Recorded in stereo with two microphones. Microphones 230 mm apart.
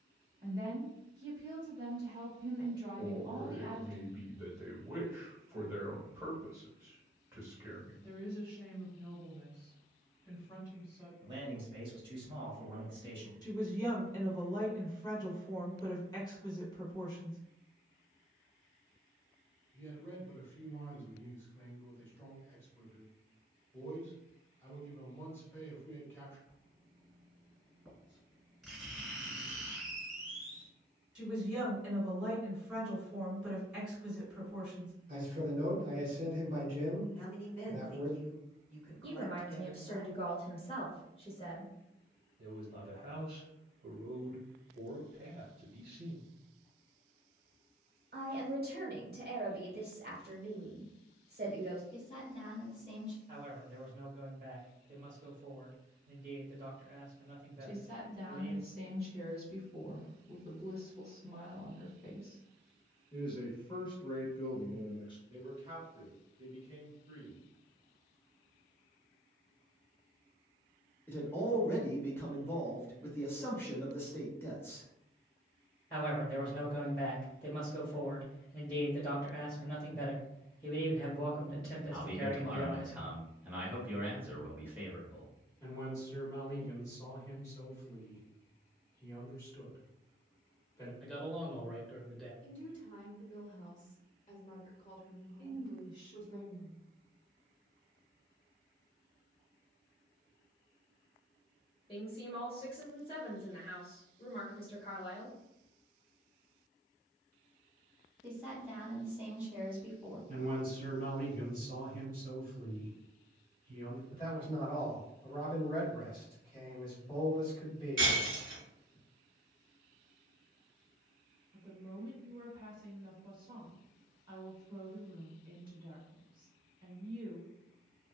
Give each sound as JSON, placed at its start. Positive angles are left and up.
{"t": 0.4, "sound": "a woman speaking", "side_deg": -15, "distance_m": 0.8}
{"t": 3.0, "sound": "a man speaking", "side_deg": -10, "distance_m": 1.0}
{"t": 8.0, "sound": "a woman speaking", "side_deg": 15, "distance_m": 1.5}
{"t": 11.2, "sound": "a man speaking", "side_deg": -20, "distance_m": 1.3}
{"t": 13.4, "sound": "a woman speaking", "side_deg": 15, "distance_m": 0.9}
{"t": 19.7, "sound": "a man speaking", "side_deg": 10, "distance_m": 1.3}
{"t": 26.5, "sound": "writing", "side_deg": 0, "distance_m": 1.8}
{"t": 31.1, "sound": "a woman speaking", "side_deg": -5, "distance_m": 1.8}
{"t": 35.1, "sound": "a man speaking", "side_deg": -30, "distance_m": 1.5}
{"t": 37.1, "sound": "a woman speaking", "side_deg": 5, "distance_m": 1.6}
{"t": 39.0, "sound": "a woman speaking", "side_deg": 25, "distance_m": 0.8}
{"t": 42.4, "sound": "a man speaking", "side_deg": -40, "distance_m": 1.3}
{"t": 48.1, "sound": "a woman speaking", "side_deg": -45, "distance_m": 1.1}
{"t": 51.9, "sound": "a woman speaking", "side_deg": 20, "distance_m": 1.7}
{"t": 53.3, "sound": "a man speaking", "side_deg": -30, "distance_m": 1.2}
{"t": 57.6, "sound": "a woman speaking", "side_deg": 40, "distance_m": 1.6}
{"t": 63.1, "sound": "a man speaking", "side_deg": 20, "distance_m": 0.8}
{"t": 65.3, "sound": "a man speaking", "side_deg": -30, "distance_m": 1.3}
{"t": 71.1, "sound": "a man speaking", "side_deg": 10, "distance_m": 0.8}
{"t": 75.9, "sound": "a man speaking", "side_deg": 20, "distance_m": 1.3}
{"t": 81.9, "sound": "a man speaking", "side_deg": -10, "distance_m": 1.0}
{"t": 85.6, "sound": "a man speaking", "side_deg": 15, "distance_m": 1.2}
{"t": 91.0, "sound": "a man speaking", "side_deg": 0, "distance_m": 0.9}
{"t": 92.4, "sound": "a woman speaking", "side_deg": 30, "distance_m": 1.5}
{"t": 95.4, "sound": "a woman speaking", "side_deg": 20, "distance_m": 1.2}
{"t": 101.9, "sound": "a woman speaking", "side_deg": 25, "distance_m": 1.0}
{"t": 108.2, "sound": "a woman speaking", "side_deg": -10, "distance_m": 1.6}
{"t": 110.3, "sound": "a man speaking", "side_deg": -40, "distance_m": 1.4}
{"t": 114.1, "sound": "a man speaking", "side_deg": 20, "distance_m": 1.5}
{"t": 118.0, "sound": "breaking glass", "side_deg": -60, "distance_m": 0.7}
{"t": 121.5, "sound": "a woman speaking", "side_deg": -20, "distance_m": 0.8}